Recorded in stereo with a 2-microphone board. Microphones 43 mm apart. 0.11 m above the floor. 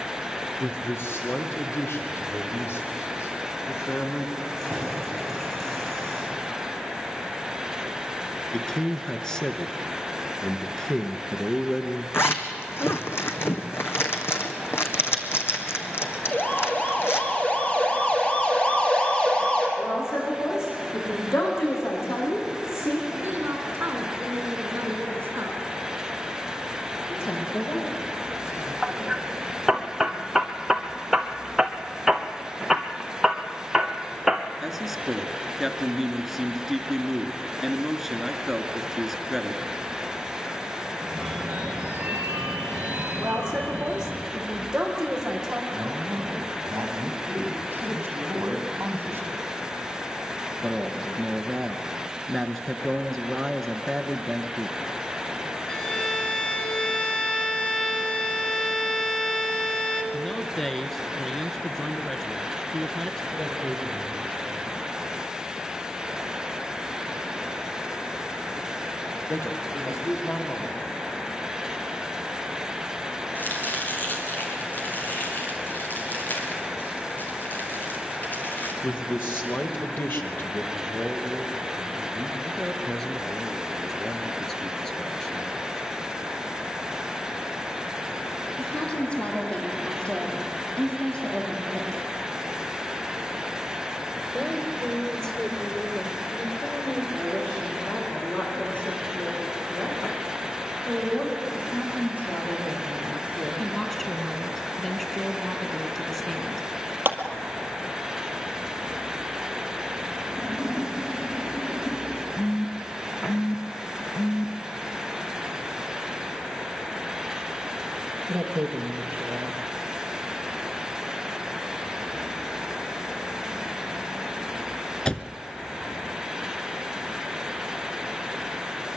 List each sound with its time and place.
0.6 s a man speaking: 60° left (ahead or behind), 3.5 m; by 4.3 s 70° left (ahead or behind), 5.5 m
4.4 s keys jangling: 10° left (ahead or behind), 6.5 m
8.5 s a man speaking: 15° left (ahead or behind), 1.4 m
12.1 s a zipper: 65° left (ahead or behind), 1.8 m
16.3 s a siren: 35° left (ahead or behind), 3.5 m; by 19.7 s 20° left (ahead or behind), 4.5 m
19.8 s a woman speaking: 80° left, 7 m
23.1 s a woman speaking: 55° right (ahead or behind), 6 m
27.1 s a woman speaking: 70° left (ahead or behind), 8 m
28.8 s hammering: 5° right (ahead or behind), 1.1 m
34.6 s a man speaking: 5° right (ahead or behind), 1.7 m
41.0 s a phone ringing: 20° right (ahead or behind), 6 m
43.2 s a woman speaking: 15° right (ahead or behind), 6.5 m
45.7 s a man speaking: 55° right (ahead or behind), 5.5 m
50.6 s a man speaking: 5° left (ahead or behind), 1.1 m
55.7 s a violin: 20° left (ahead or behind), 1.8 m
60.1 s a man speaking: 10° left (ahead or behind), 1.1 m
63.3 s a man speaking: 20° left (ahead or behind), 4.5 m
69.3 s a man speaking: 65° left (ahead or behind), 4.5 m
73.3 s chopping: 45° left (ahead or behind), 4.5 m
78.8 s a man speaking: 50° left (ahead or behind), 3 m
80.7 s a man speaking: 25° left (ahead or behind), 4.5 m
82.5 s a man speaking: 10° left (ahead or behind), 1.9 m
88.6 s a woman speaking: 25° left (ahead or behind), 4.5 m
94.3 s a woman speaking: 20° left (ahead or behind), 3 m
97.1 s a woman speaking: 30° left (ahead or behind), 8 m
101.5 s a woman speaking: 40° left (ahead or behind), 7.5 m
103.6 s a woman speaking: 10° left (ahead or behind), 2.5 m
107.0 s a clap: 55° right (ahead or behind), 1.9 m
110.3 s a splash: 45° left (ahead or behind), 8 m
112.3 s a phone buzzing: 65° left (ahead or behind), 2.5 m
118.3 s a man speaking: 40° right (ahead or behind), 2.0 m
125.0 s a door slam: 20° left (ahead or behind), 0.8 m